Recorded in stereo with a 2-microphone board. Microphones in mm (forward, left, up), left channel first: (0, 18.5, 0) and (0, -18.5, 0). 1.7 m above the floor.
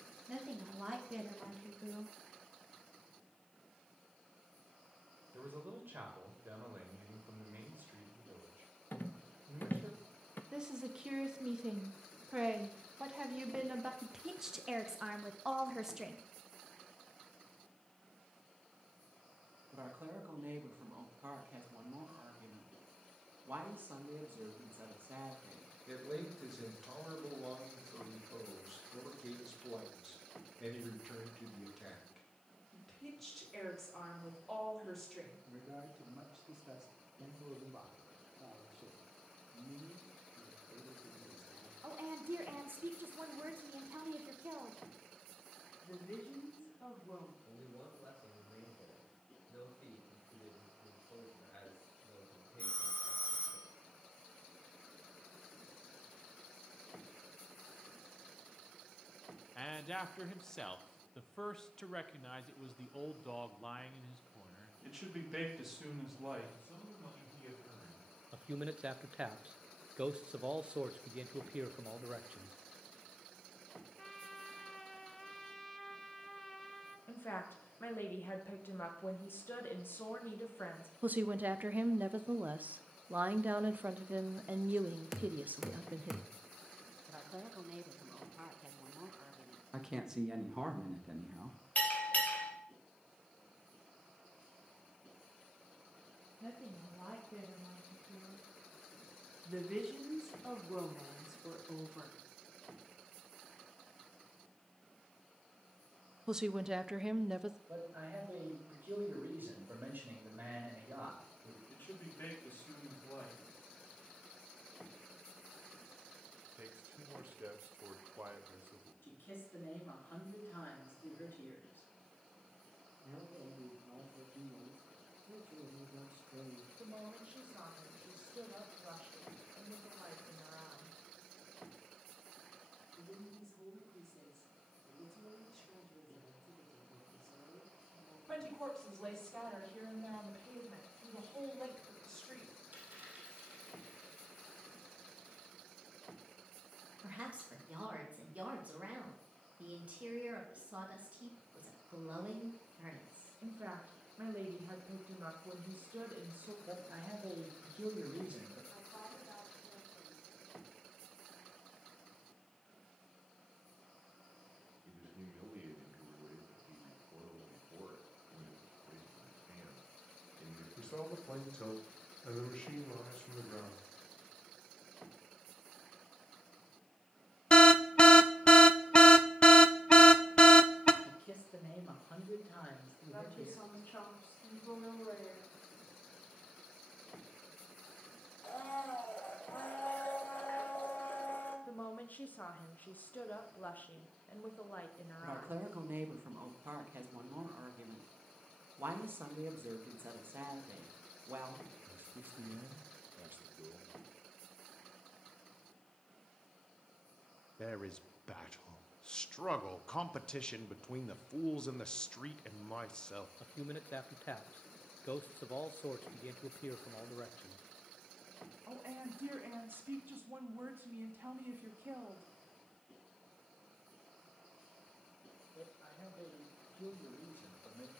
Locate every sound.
0.3 s a woman speaking: 25° right (ahead or behind), 2.5 m; by 2.2 s 5° left (ahead or behind), 1.7 m
5.3 s a man speaking: 65° right (ahead or behind), 3 m
8.9 s a rattle: 60° left (ahead or behind), 0.6 m
10.5 s a woman speaking: 20° right (ahead or behind), 1.3 m
14.0 s a woman speaking: 15° right (ahead or behind), 0.7 m
19.7 s a woman speaking: 65° right (ahead or behind), 2.0 m
25.9 s a man speaking: centre (ahead or behind), 3 m
32.7 s a woman speaking: 10° left (ahead or behind), 4.5 m
35.5 s a man speaking: 20° right (ahead or behind), 1.7 m
41.8 s a woman speaking: 65° right (ahead or behind), 1.1 m
45.8 s a woman speaking: 60° left (ahead or behind), 3 m
47.4 s a man speaking: 45° left (ahead or behind), 4 m
52.6 s a phone ringing: 45° left (ahead or behind), 3 m
59.5 s a man speaking: 15° left (ahead or behind), 0.7 m
64.8 s a man speaking: 5° right (ahead or behind), 2.5 m
66.5 s a man speaking: 85° left, 3.5 m
68.3 s a man speaking: 30° right (ahead or behind), 0.6 m
74.0 s a trumpet: 5° left (ahead or behind), 0.8 m
77.1 s a woman speaking: 85° left, 1.8 m
81.0 s a woman speaking: 50° right (ahead or behind), 0.6 m
85.1 s knocking: 5° right (ahead or behind), 0.7 m
87.1 s a woman speaking: 25° right (ahead or behind), 1.4 m
89.7 s a man speaking: 15° right (ahead or behind), 1.4 m
91.8 s a bell: 45° left (ahead or behind), 2 m
96.4 s a woman speaking: 10° left (ahead or behind), 2.5 m
99.5 s a woman speaking: 10° right (ahead or behind), 1.8 m
106.3 s a woman speaking: 15° right (ahead or behind), 0.5 m
107.7 s a man speaking: 60° right (ahead or behind), 3 m
111.7 s a man speaking: 75° left (ahead or behind), 3.5 m
116.5 s a man speaking: 60° right (ahead or behind), 1.1 m
119.0 s a man speaking: 85° left, 4.5 m
123.0 s a man speaking: 50° right (ahead or behind), 2.5 m
126.8 s a woman speaking: 35° right (ahead or behind), 2.5 m
133.0 s a woman speaking: 10° left (ahead or behind), 4.5 m
138.3 s a woman speaking: 15° left (ahead or behind), 5 m
142.7 s a dropped coin: 50° right (ahead or behind), 3.5 m
147.0 s a woman speaking: 40° right (ahead or behind), 3 m
153.4 s a woman speaking: 65° right (ahead or behind), 1.3 m
156.7 s a man speaking: 35° right (ahead or behind), 3 m
158.7 s a woman speaking: 30° left (ahead or behind), 4 m
164.8 s a man speaking: 40° right (ahead or behind), 2 m
170.8 s a man speaking: 30° left (ahead or behind), 1.9 m
177.5 s an alarm: 25° left (ahead or behind), 0.5 m
181.0 s a man speaking: 40° left (ahead or behind), 2 m
183.1 s a woman speaking: 65° left (ahead or behind), 4 m
188.4 s a blender: 60° left (ahead or behind), 1.4 m
191.7 s a woman speaking: 55° left (ahead or behind), 1.2 m
195.2 s a woman speaking: 80° right, 1.3 m
201.9 s a man speaking: 65° right (ahead or behind), 1.0 m
207.6 s a man speaking: 25° left (ahead or behind), 0.6 m
213.4 s a man speaking: 60° left (ahead or behind), 0.6 m
218.7 s a woman speaking: 70° right (ahead or behind), 1.5 m
225.6 s a man speaking: 75° left (ahead or behind), 2 m